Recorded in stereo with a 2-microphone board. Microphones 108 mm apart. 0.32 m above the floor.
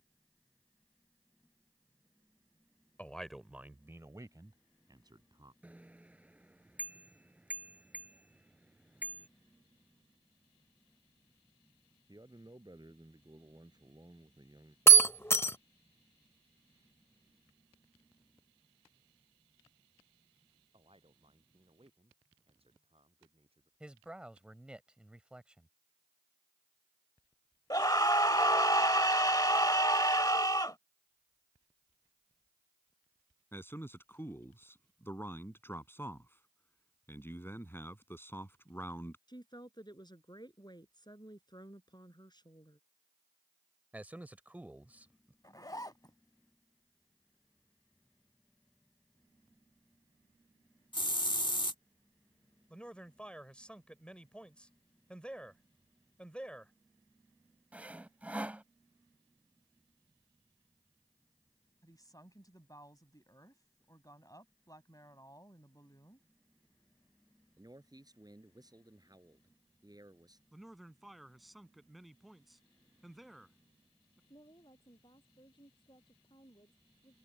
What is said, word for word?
Oh, I don't mind being awakened, answered Tom. He ought to know better than to go to lunch alone with a young... Oh, I don't mind being awakened, answered Tom good-naturedly. His brows were knit in reflection. As soon as it cools, the rind drops off, and you then have the soft, round... She felt that it was a great weight suddenly thrown upon her shoulders. As soon as it cools... The northern fire has sunk at many points, and there, and there... Had he sunk into the bowels of the earth, or gone up, Black Mare and all, in a balloon? The northeast wind whistled and howled. The air was... The northern fire has sunk at many points, and there... Millie, like some vast virgin stretch of pine woods, was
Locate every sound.
3.0 s a man speaking: 15° left (ahead or behind); by 5.5 s 40° right (ahead or behind)
5.6 s a bicycle bell: 15° right (ahead or behind)
12.1 s a man speaking: 40° right (ahead or behind)
14.9 s breaking glass: 25° left (ahead or behind)
20.7 s a man speaking: 65° right (ahead or behind)
23.8 s a man speaking: 10° right (ahead or behind)
27.7 s a scream: 40° left (ahead or behind)
33.5 s a man speaking: 20° left (ahead or behind)
39.3 s a woman speaking: 40° left (ahead or behind)
43.9 s a man speaking: 15° right (ahead or behind)
45.4 s a zipper: 35° left (ahead or behind)
50.9 s a hiss: 45° left (ahead or behind)
52.7 s a man speaking: 10° left (ahead or behind)
57.7 s sawing: 15° right (ahead or behind)
61.8 s a woman speaking: 35° left (ahead or behind)
67.6 s a man speaking: 40° right (ahead or behind)
70.5 s a man speaking: centre (ahead or behind)
74.3 s a woman speaking: 50° left (ahead or behind)